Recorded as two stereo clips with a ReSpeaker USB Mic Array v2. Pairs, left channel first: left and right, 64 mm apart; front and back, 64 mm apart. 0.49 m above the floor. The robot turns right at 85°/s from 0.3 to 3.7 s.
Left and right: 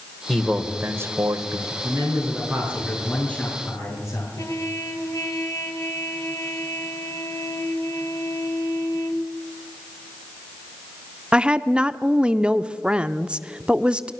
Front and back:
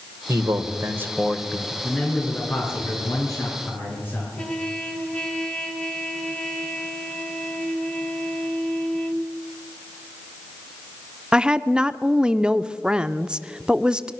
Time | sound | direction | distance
0.3 | a man speaking | 175° left | 2 m
1.8 | a man speaking | 100° right | 7.5 m
4.4 | a trumpet | 75° left | 2.5 m
11.3 | a woman speaking | 130° right | 0.7 m